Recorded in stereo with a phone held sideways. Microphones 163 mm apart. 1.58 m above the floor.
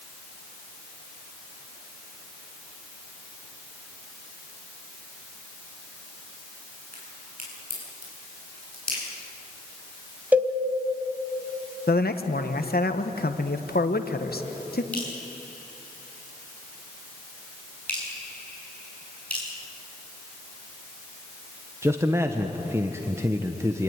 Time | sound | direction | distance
6.9 | a crack | 65° right (ahead or behind) | 8.5 m
10.3 | a cowbell | 10° right (ahead or behind) | 2.5 m
11.9 | a man speaking | 80° left | 1.3 m
14.9 | dripping | 10° left (ahead or behind) | 8 m
21.8 | a man speaking | 15° right (ahead or behind) | 1.1 m